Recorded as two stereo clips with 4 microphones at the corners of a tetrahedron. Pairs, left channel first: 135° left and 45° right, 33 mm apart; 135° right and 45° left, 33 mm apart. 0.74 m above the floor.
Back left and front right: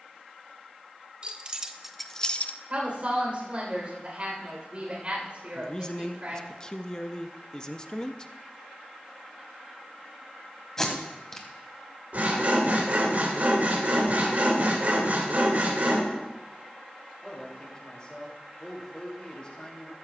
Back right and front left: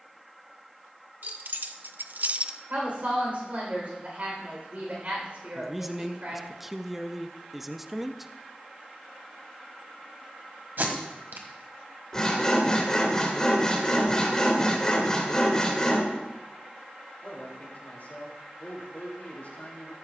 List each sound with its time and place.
1.2 s keys jangling: 15° left, 1.0 m; by 2.6 s 110° left, 0.6 m
2.7 s a woman speaking: 5° left, 3 m
5.5 s a man speaking: 120° left, 0.5 m
10.8 s tape being pulled: 65° left, 1.8 m
12.1 s sawing: 65° right, 2 m
17.2 s a man speaking: 160° right, 2.5 m